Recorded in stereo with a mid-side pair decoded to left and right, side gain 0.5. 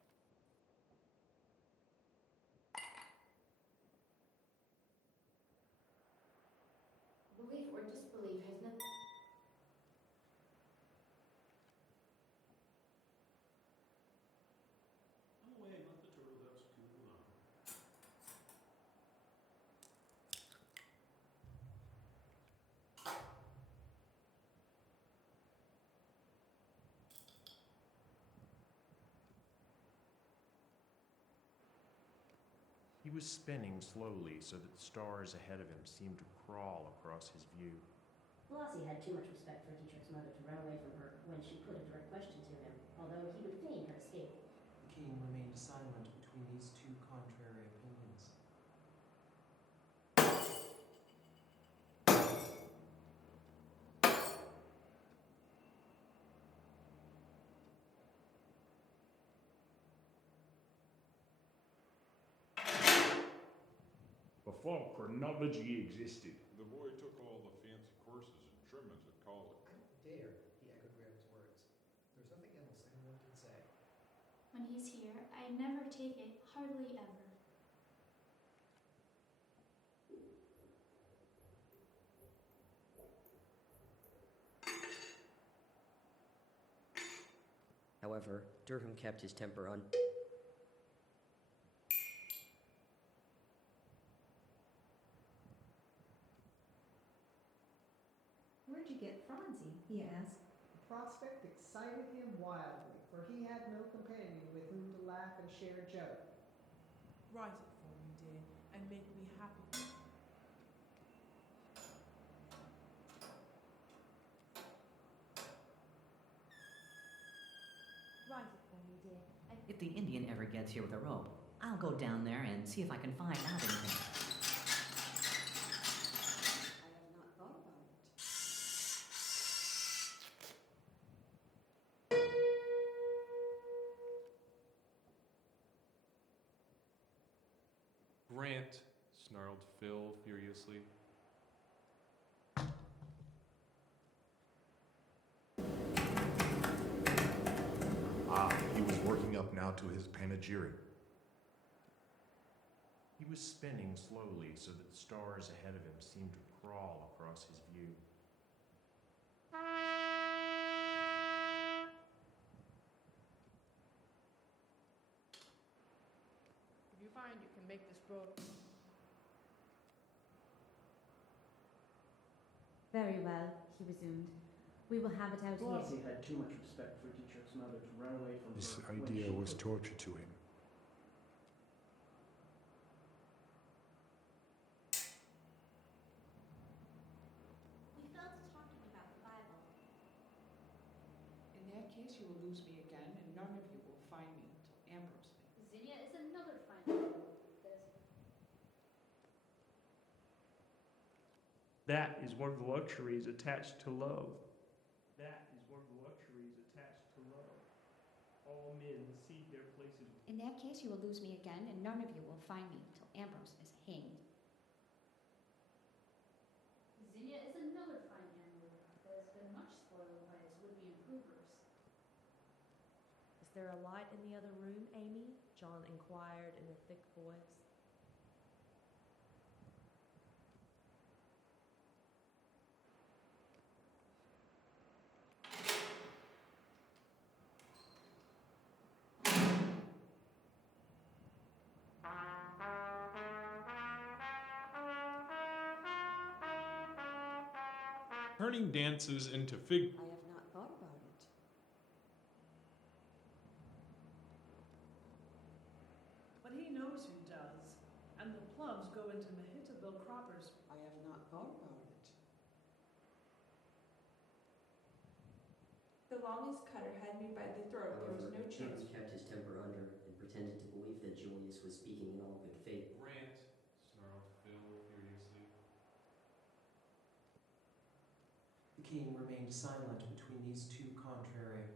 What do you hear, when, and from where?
2.7 s a clink: 15° left, 1.6 m
7.3 s a woman speaking: 65° right, 3.5 m
8.8 s a clink: 5° right, 2 m
15.4 s a man speaking: 70° right, 2.5 m
17.6 s cutlery clinking: 30° left, 2 m
19.8 s a crack: 20° right, 0.6 m
21.4 s an explosion: 50° right, 0.8 m
23.0 s a splash: 35° right, 3.5 m
27.1 s keys jangling: 40° right, 1.5 m
33.0 s a man speaking: 40° left, 0.6 m
38.5 s a woman speaking: 35° right, 3.5 m
44.8 s a woman speaking: 45° right, 2.5 m
50.2 s breaking glass: 65° left, 1.1 m
62.6 s a door slam: 40° left, 1.8 m
64.5 s a man speaking: 15° right, 0.7 m
66.5 s a man speaking: 15° right, 1.7 m
69.7 s a man speaking: 10° left, 3 m
74.5 s a woman speaking: 15° left, 3 m
80.1 s scissors: 10° right, 2.5 m
84.6 s cutlery clinking: 45° left, 1.7 m
88.0 s a man speaking: 5° right, 0.5 m
89.9 s a cowbell: 15° left, 0.9 m
91.9 s a chime: 65° left, 1.4 m
98.7 s a woman speaking: 20° right, 1.4 m
100.7 s a woman speaking: 70° right, 1.1 m
107.3 s a woman speaking: straight ahead, 1.5 m
109.7 s dishes clattering: 25° right, 3 m
111.8 s a rattle: 70° right, 1.0 m
116.5 s a squeak: 5° left, 2.5 m
118.3 s a woman speaking: 10° right, 0.8 m
119.7 s a man speaking: 40° right, 1.1 m
123.3 s a squeak: 40° left, 1.4 m
126.8 s a woman speaking: 15° right, 2.5 m
128.2 s a camera shutter: 70° left, 2.0 m
130.2 s tape being pulled: 60° right, 0.8 m
132.1 s a piano: 15° left, 1.2 m
138.3 s a man speaking: 60° right, 0.6 m
142.6 s knocking: 50° left, 0.6 m
145.6 s typing on a keyboard: 10° left, 1.2 m
148.3 s a man speaking: 55° right, 0.8 m
153.2 s a man speaking: 70° right, 0.9 m
159.5 s a trumpet: 50° right, 0.5 m
165.3 s typing on a keyboard: 15° right, 2 m
166.9 s a woman speaking: straight ahead, 1.2 m
168.4 s a snare drum: 10° right, 2 m
172.9 s a woman speaking: 65° left, 0.6 m
175.6 s a woman speaking: straight ahead, 1.5 m
178.6 s a man speaking: 10° right, 0.6 m
184.9 s hammering: 60° left, 2.5 m
187.9 s a woman speaking: 30° right, 3 m
191.5 s a woman speaking: 15° right, 2.0 m
195.6 s a woman speaking: 45° left, 3 m
196.9 s a whoosh: 45° left, 1.8 m
201.9 s a man speaking: 45° left, 0.8 m
205.2 s a man speaking: 45° left, 1.1 m
210.3 s a woman speaking: 50° left, 1.2 m
217.0 s a woman speaking: 45° right, 2.5 m
223.4 s a woman speaking: 40° left, 0.6 m
235.4 s a door slam: 30° right, 1.2 m
242.0 s a trumpet: 20° left, 1.3 m
248.4 s a man speaking: 40° left, 0.6 m
250.0 s a woman speaking: 35° left, 1.1 m
256.4 s a woman speaking: 35° right, 1.9 m
260.7 s a woman speaking: 55° left, 1.8 m
266.1 s a woman speaking: 25° left, 3.5 m
267.9 s a man speaking: 45° right, 3 m
272.9 s a man speaking: 65° right, 2.5 m
278.8 s a woman speaking: 70° right, 2.5 m